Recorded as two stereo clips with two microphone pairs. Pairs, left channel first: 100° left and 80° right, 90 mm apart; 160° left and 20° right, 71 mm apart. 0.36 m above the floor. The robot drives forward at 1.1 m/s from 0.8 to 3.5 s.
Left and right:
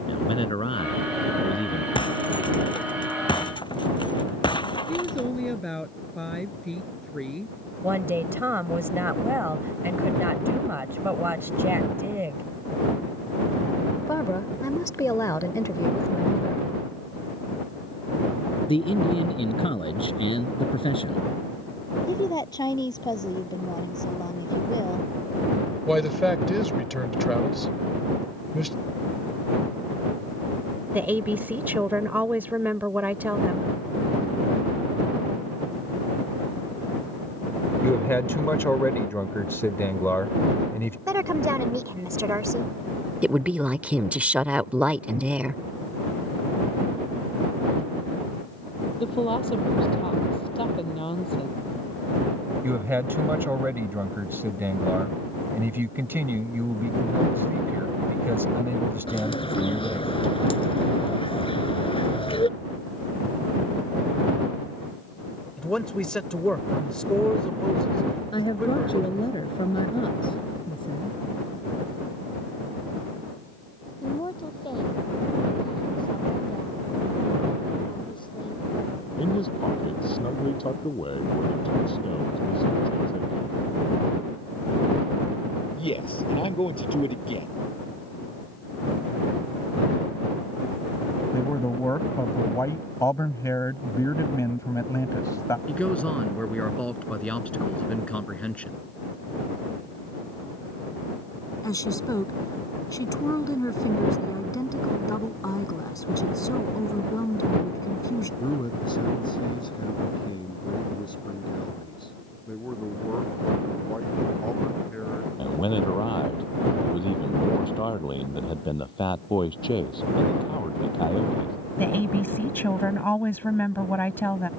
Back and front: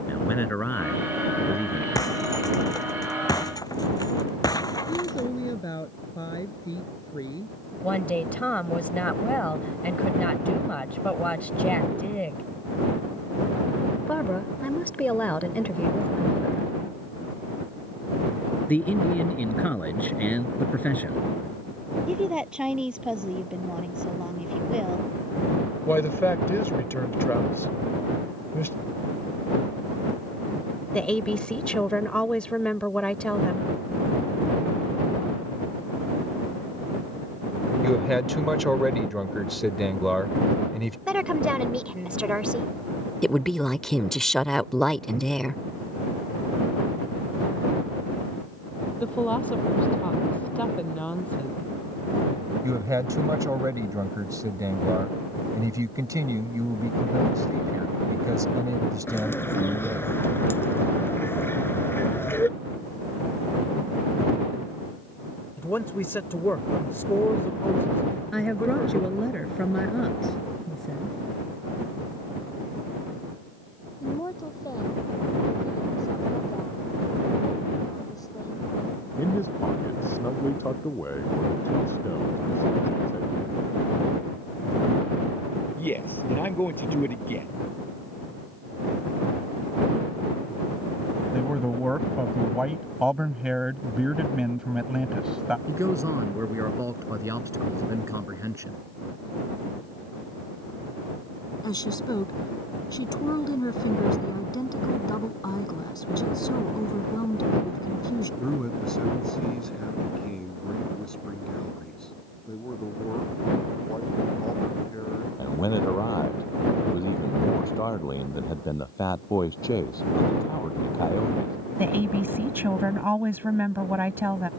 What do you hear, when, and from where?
0.1 s a man speaking: 105° left; by 1.9 s 115° left
1.9 s breaking glass: 130° left; by 5.3 s 135° left
4.9 s a woman speaking: 175° right
7.8 s a woman speaking: 135° right
14.1 s a woman speaking: 110° left
18.7 s a man speaking: 95° left
22.1 s a woman speaking: 60° left
25.9 s a man speaking: 170° right
30.9 s a woman speaking: 135° right
37.8 s a man speaking: 70° left
41.1 s a woman speaking: 80° right
43.2 s a woman speaking: 125° right
49.0 s a woman speaking: 90° left
52.6 s a man speaking: 20° right
59.1 s a bird: 105° left
65.6 s a man speaking: 175° left
68.3 s a woman speaking: 80° left
74.0 s a woman speaking: 130° left
79.2 s a man speaking: 105° left
85.8 s a man speaking: 100° left
91.3 s a man speaking: 60° left
95.7 s a man speaking: 25° left
101.6 s a woman speaking: 150° left
108.4 s a man speaking: 80° left
112.5 s a man speaking: straight behind
115.4 s a man speaking: 130° left
121.8 s a woman speaking: 40° left